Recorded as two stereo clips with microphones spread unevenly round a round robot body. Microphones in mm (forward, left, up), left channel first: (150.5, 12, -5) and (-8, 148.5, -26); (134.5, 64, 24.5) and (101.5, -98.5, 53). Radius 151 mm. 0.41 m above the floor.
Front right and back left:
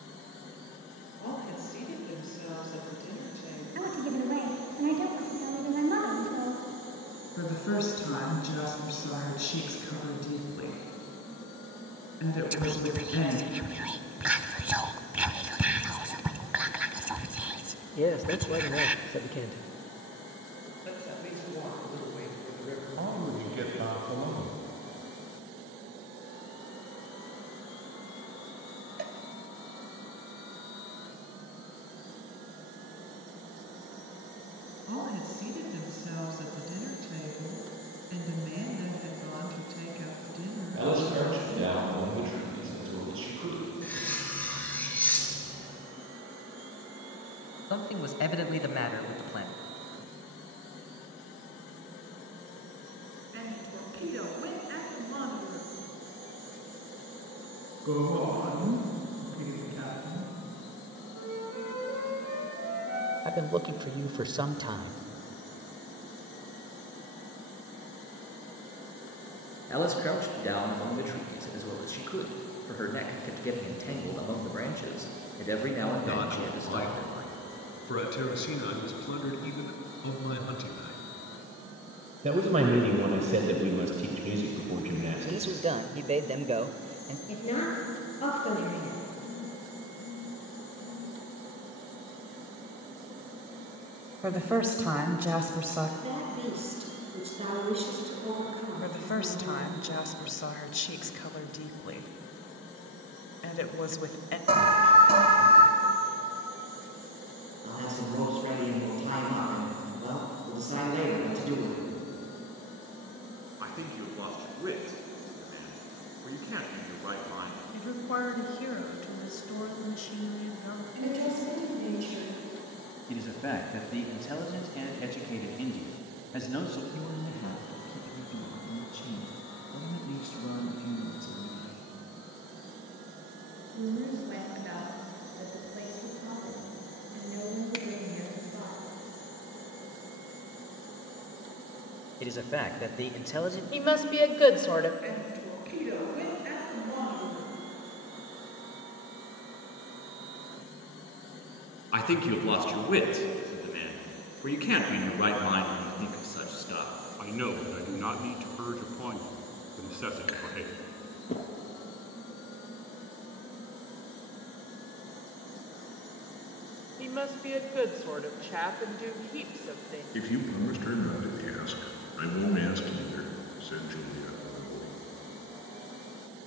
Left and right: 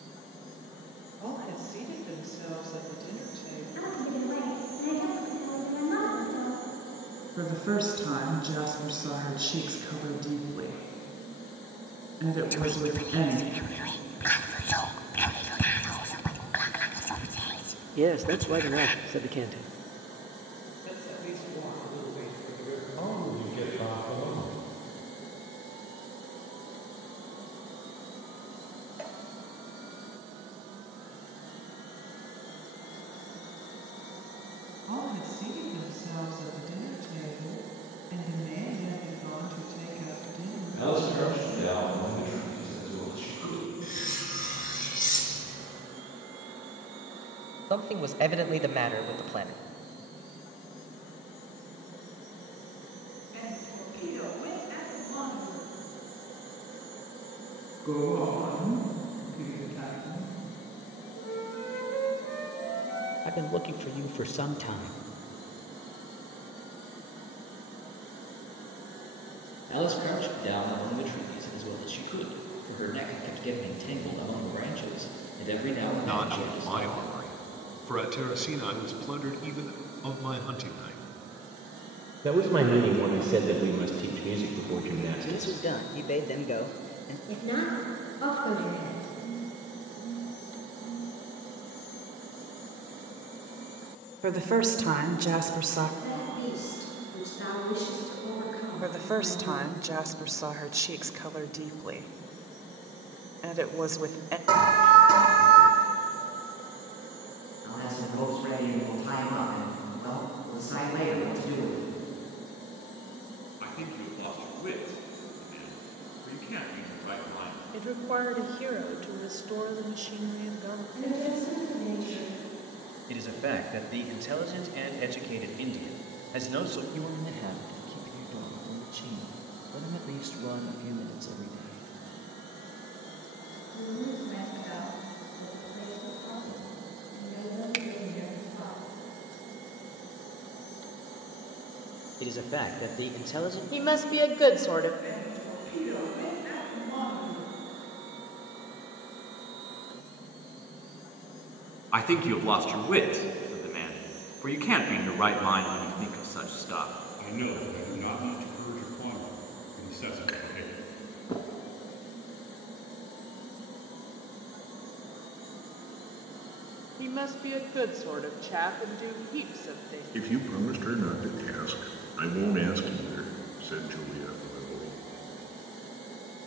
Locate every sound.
1.2 s a woman speaking: straight ahead, 8.5 m; by 3.6 s 20° left, 9.5 m
3.8 s a woman speaking: 100° left, 2.5 m
7.4 s a woman speaking: 35° right, 6 m
12.5 s whispering: 85° left, 0.8 m
17.9 s a man speaking: 85° right, 0.8 m
20.9 s a man speaking: 40° left, 8.5 m
23.0 s a man speaking: 130° left, 2.5 m
29.0 s dripping: 170° left, 1.4 m
34.9 s a woman speaking: 160° right, 3.5 m
40.7 s a man speaking: 120° left, 9 m
43.8 s cutlery clinking: 40° left, 4 m
47.7 s a man speaking: 55° right, 1.9 m
53.3 s a woman speaking: 110° left, 5 m
57.9 s a woman speaking: 165° left, 5.5 m
61.1 s a flute: 110° left, 8 m
63.2 s a man speaking: 80° left, 1.4 m
69.7 s a man speaking: 35° left, 5 m
76.0 s a man speaking: 15° right, 4 m
82.2 s a man speaking: 170° right, 1.9 m
85.2 s a man speaking: 95° left, 1.2 m
87.3 s a woman speaking: 20° left, 7 m
89.2 s a phone buzzing: 20° left, 6.5 m
94.2 s a woman speaking: 140° right, 1.2 m
96.0 s a woman speaking: 80° left, 6.5 m
98.8 s a woman speaking: 25° right, 1.7 m
104.5 s an alarm: 165° right, 1.6 m
107.6 s a man speaking: 85° left, 6.5 m
113.6 s a man speaking: 65° left, 4.5 m
117.7 s a woman speaking: 55° right, 2.5 m
121.0 s a woman speaking: 170° left, 10 m
123.1 s a man speaking: 120° right, 1.8 m
126.9 s a man speaking: 80° right, 1.8 m
133.7 s a woman speaking: 110° left, 6 m
137.7 s a finger snap: 110° right, 0.9 m
142.2 s a man speaking: 35° left, 1.8 m
143.7 s a woman speaking: 30° left, 1.9 m
145.0 s a woman speaking: 100° left, 8.5 m
151.9 s a man speaking: straight ahead, 3.5 m
157.2 s a man speaking: 55° left, 4 m
160.3 s tapping: 15° left, 3 m
167.0 s a woman speaking: 160° right, 1.1 m
170.1 s a man speaking: 25° right, 4.5 m